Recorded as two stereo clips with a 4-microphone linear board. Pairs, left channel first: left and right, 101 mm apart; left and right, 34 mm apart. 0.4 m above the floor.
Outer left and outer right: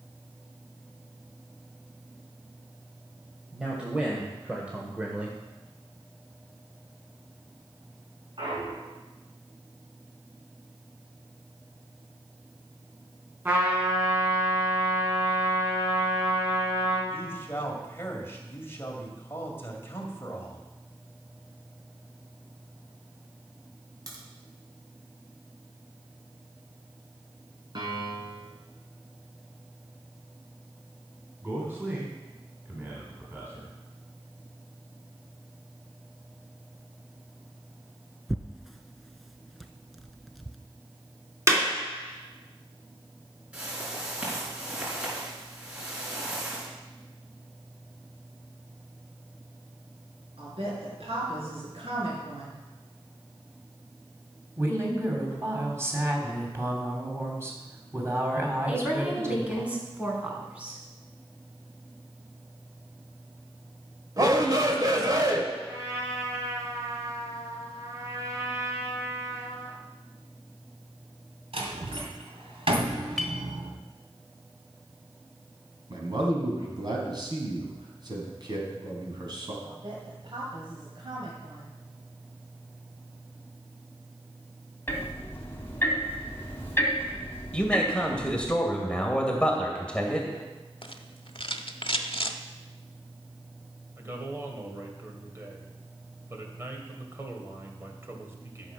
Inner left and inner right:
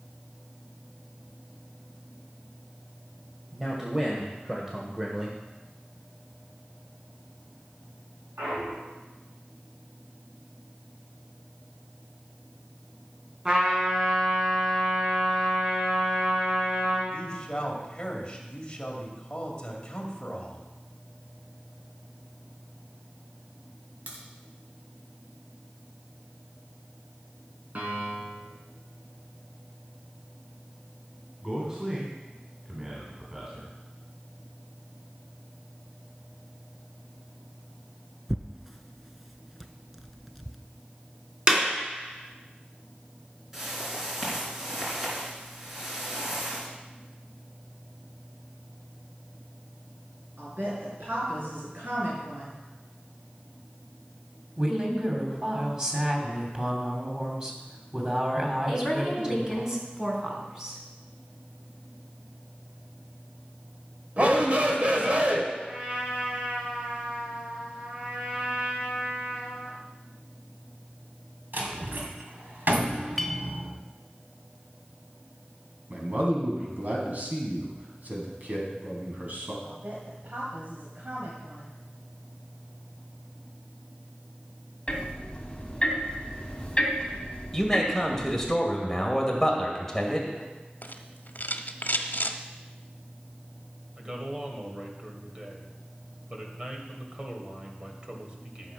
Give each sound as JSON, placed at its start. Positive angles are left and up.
{"t": 3.5, "sound": "a man speaking", "side_deg": -10, "distance_m": 2.0}
{"t": 8.4, "sound": "a clunk", "side_deg": -60, "distance_m": 4.5}
{"t": 13.4, "sound": "a trumpet", "side_deg": -25, "distance_m": 6.0}
{"t": 17.1, "sound": "a man speaking", "side_deg": 25, "distance_m": 2.0}
{"t": 24.1, "sound": "a crack", "side_deg": -40, "distance_m": 3.0}
{"t": 27.8, "sound": "a piano", "side_deg": -45, "distance_m": 3.0}
{"t": 31.4, "sound": "a man speaking", "side_deg": -20, "distance_m": 2.5}
{"t": 38.3, "sound": "tearing paper", "side_deg": 0, "distance_m": 0.7}
{"t": 41.5, "sound": "a clap", "side_deg": -30, "distance_m": 2.5}
{"t": 43.5, "sound": "a whoosh", "side_deg": -15, "distance_m": 4.0}
{"t": 50.4, "sound": "a woman speaking", "side_deg": -75, "distance_m": 5.0}
{"t": 54.6, "sound": "a woman speaking", "side_deg": -25, "distance_m": 3.0}
{"t": 58.7, "sound": "a woman speaking", "side_deg": -15, "distance_m": 3.0}
{"t": 64.2, "sound": "a shout", "side_deg": -40, "distance_m": 1.6}
{"t": 65.7, "sound": "a trumpet", "side_deg": -30, "distance_m": 3.0}
{"t": 71.5, "sound": "a door slam", "side_deg": -70, "distance_m": 2.0}
{"t": 73.2, "sound": "a clink", "side_deg": 5, "distance_m": 0.9}
{"t": 75.9, "sound": "a man speaking", "side_deg": -45, "distance_m": 3.0}
{"t": 79.6, "sound": "a woman speaking", "side_deg": -55, "distance_m": 1.8}
{"t": 84.9, "sound": "ticking", "side_deg": 25, "distance_m": 2.5}
{"t": 87.5, "sound": "a man speaking", "side_deg": 10, "distance_m": 2.0}
{"t": 90.8, "sound": "a rattle", "side_deg": 65, "distance_m": 0.8}
{"t": 94.0, "sound": "a man speaking", "side_deg": -25, "distance_m": 1.9}